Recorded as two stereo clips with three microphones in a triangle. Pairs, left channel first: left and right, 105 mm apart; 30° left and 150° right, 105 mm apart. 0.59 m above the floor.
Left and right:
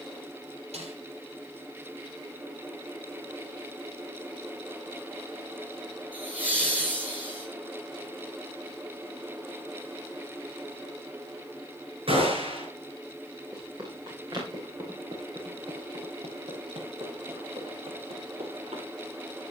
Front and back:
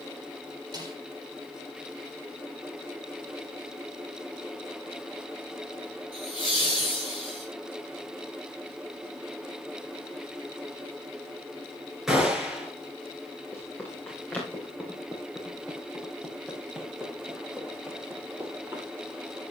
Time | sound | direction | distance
0.7 | a snare drum | 100° right | 5.5 m
6.1 | laughter | 15° right | 9.5 m
12.1 | a gunshot | 65° right | 6 m
13.5 | running footsteps | 40° right | 7.5 m